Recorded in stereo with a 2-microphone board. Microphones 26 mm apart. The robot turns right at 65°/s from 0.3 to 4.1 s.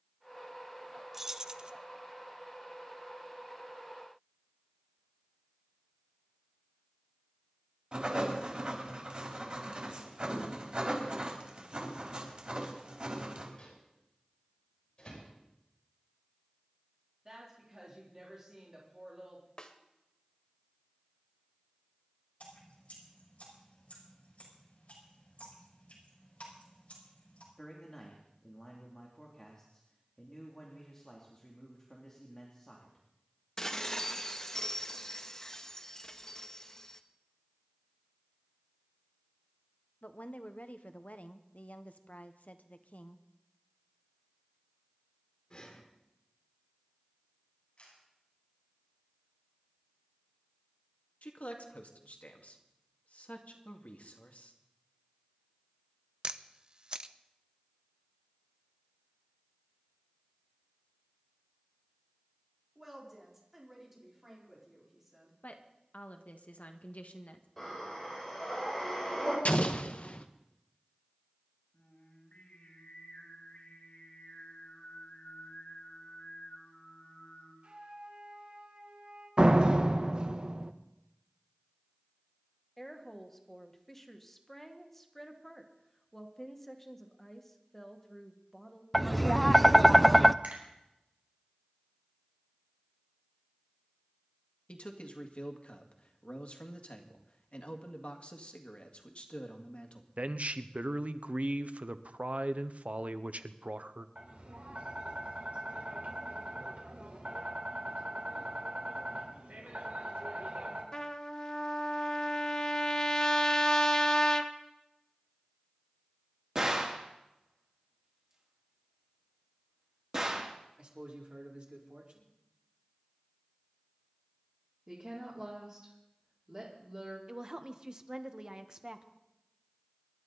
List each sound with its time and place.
1.1 s keys jangling: 170° right, 0.5 m; by 1.7 s 130° right, 0.5 m
7.9 s writing: 40° right (ahead or behind), 4.5 m
13.6 s a microwave: 30° left (ahead or behind), 7 m
17.2 s a woman speaking: 25° right (ahead or behind), 3.5 m
19.6 s a snare drum: 40° left (ahead or behind), 1.6 m
22.4 s dripping: 60° left (ahead or behind), 5.5 m
27.6 s a man speaking: 15° left (ahead or behind), 2.5 m
33.6 s dishes clattering: 25° left (ahead or behind), 1.0 m
40.0 s a woman speaking: 80° left, 1.1 m
45.5 s breathing: 35° left (ahead or behind), 2 m
47.8 s a camera shutter: 45° left (ahead or behind), 6.5 m
51.2 s a man speaking: 80° left, 2 m
56.2 s a camera shutter: 30° right (ahead or behind), 0.6 m
62.8 s a woman speaking: 15° right (ahead or behind), 4.5 m
65.4 s a woman speaking: 70° left (ahead or behind), 1.6 m
67.6 s breathing: 5° left (ahead or behind), 7.5 m
69.5 s an explosion: 55° left (ahead or behind), 1.0 m
71.7 s singing: 70° left (ahead or behind), 4 m
77.6 s a flute: 50° right (ahead or behind), 7 m
79.4 s a door slam: 30° right (ahead or behind), 0.9 m
82.8 s a woman speaking: 15° left (ahead or behind), 1.8 m
88.9 s tapping: centre (ahead or behind), 0.5 m
90.4 s a finger snap: 70° right (ahead or behind), 4.5 m
94.7 s a man speaking: 55° left (ahead or behind), 1.9 m
100.2 s a man speaking: 60° right (ahead or behind), 0.8 m
104.2 s tapping: 85° right, 4.5 m
110.9 s a trumpet: 20° left (ahead or behind), 0.9 m
116.5 s a gunshot: 20° right (ahead or behind), 2.5 m
120.8 s a man speaking: 50° right (ahead or behind), 4.5 m
124.9 s a woman speaking: 35° right (ahead or behind), 3 m
127.3 s a woman speaking: 25° right (ahead or behind), 1.3 m